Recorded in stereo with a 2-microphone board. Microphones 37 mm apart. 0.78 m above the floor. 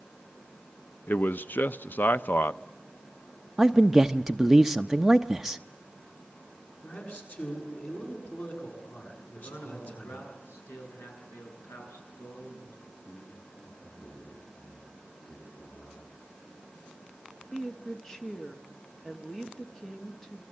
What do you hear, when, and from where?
1.1 s a man speaking: 50° left (ahead or behind), 0.6 m
3.6 s a man speaking: 10° right (ahead or behind), 0.6 m
6.8 s a man speaking: 50° left (ahead or behind), 7 m
9.4 s a man speaking: 85° left, 9 m
13.1 s a man speaking: 60° left (ahead or behind), 9 m
17.5 s a woman speaking: 10° left (ahead or behind), 1.6 m